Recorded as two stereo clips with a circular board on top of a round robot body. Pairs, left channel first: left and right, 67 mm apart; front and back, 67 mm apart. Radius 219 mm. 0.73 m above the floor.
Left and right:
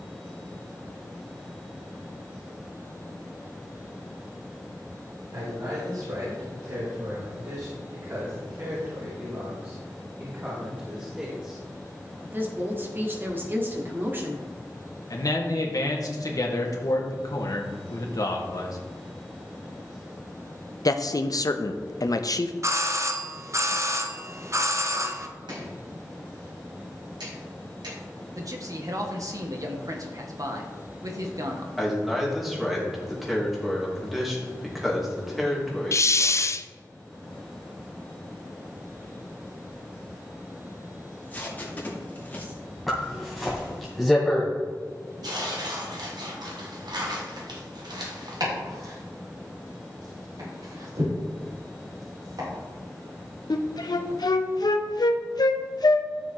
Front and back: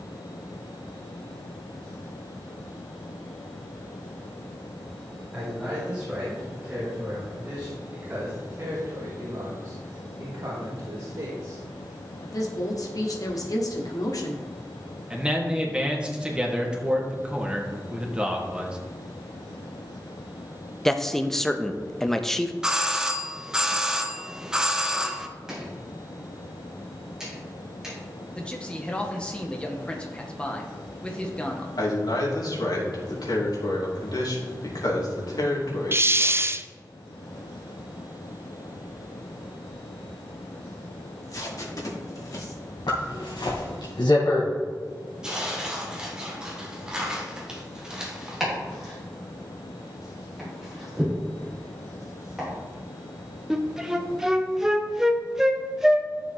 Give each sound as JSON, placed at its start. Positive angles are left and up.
{"t": 5.3, "sound": "a man speaking", "azimuth_deg": -105, "distance_m": 4.5}
{"t": 12.2, "sound": "a woman speaking", "azimuth_deg": -30, "distance_m": 1.8}
{"t": 15.1, "sound": "a man speaking", "azimuth_deg": 105, "distance_m": 2.0}
{"t": 20.9, "sound": "a man speaking", "azimuth_deg": 85, "distance_m": 1.0}
{"t": 22.6, "sound": "a doorbell", "azimuth_deg": -105, "distance_m": 1.1}
{"t": 25.5, "sound": "chopping", "azimuth_deg": -100, "distance_m": 3.5}
{"t": 28.4, "sound": "a man speaking", "azimuth_deg": -70, "distance_m": 1.9}
{"t": 31.8, "sound": "a man speaking", "azimuth_deg": 0, "distance_m": 3.0}
{"t": 35.9, "sound": "a hiss", "azimuth_deg": 130, "distance_m": 0.6}
{"t": 41.0, "sound": "tape being pulled", "azimuth_deg": 25, "distance_m": 2.5}
{"t": 42.9, "sound": "a zipper", "azimuth_deg": 0, "distance_m": 2.5}
{"t": 45.2, "sound": "tearing paper", "azimuth_deg": -100, "distance_m": 1.9}
{"t": 48.4, "sound": "chopping", "azimuth_deg": -95, "distance_m": 5.0}
{"t": 53.5, "sound": "a flute", "azimuth_deg": 95, "distance_m": 0.9}